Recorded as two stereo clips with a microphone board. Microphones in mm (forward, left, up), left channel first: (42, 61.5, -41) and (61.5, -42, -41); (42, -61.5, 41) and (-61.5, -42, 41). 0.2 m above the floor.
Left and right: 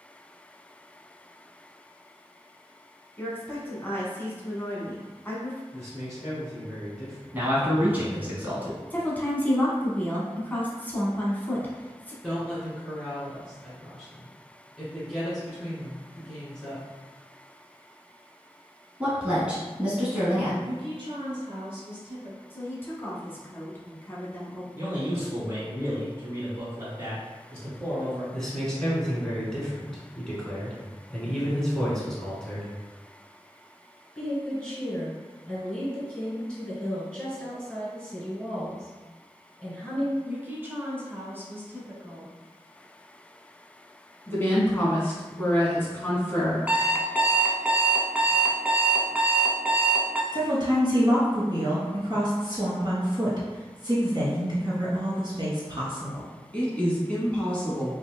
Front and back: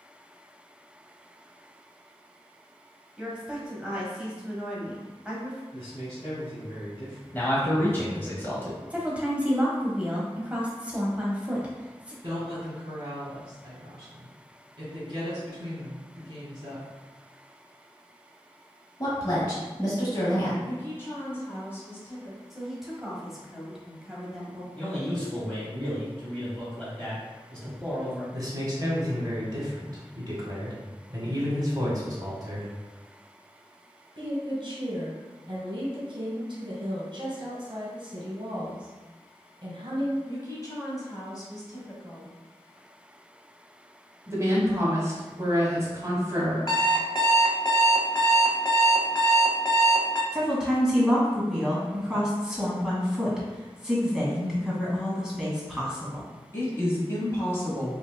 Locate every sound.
3.2 s a woman speaking: 105° left, 1.0 m
5.7 s a man speaking: 5° left, 1.8 m
7.3 s a man speaking: 40° right, 1.2 m
8.9 s a woman speaking: 120° left, 1.0 m
12.2 s a woman speaking: 170° right, 1.3 m
19.0 s a woman speaking: 10° right, 1.1 m
20.6 s a woman speaking: 75° right, 1.5 m
22.5 s a woman speaking: 90° left, 1.0 m
24.8 s a man speaking: 85° right, 1.8 m
28.3 s a man speaking: straight behind, 1.3 m
34.1 s a woman speaking: straight behind, 1.6 m
40.2 s a woman speaking: 25° right, 1.1 m
44.3 s a woman speaking: 145° left, 1.2 m
46.7 s an alarm clock: 15° right, 0.7 m
50.3 s a woman speaking: 110° right, 2.0 m
56.5 s a woman speaking: 35° left, 1.3 m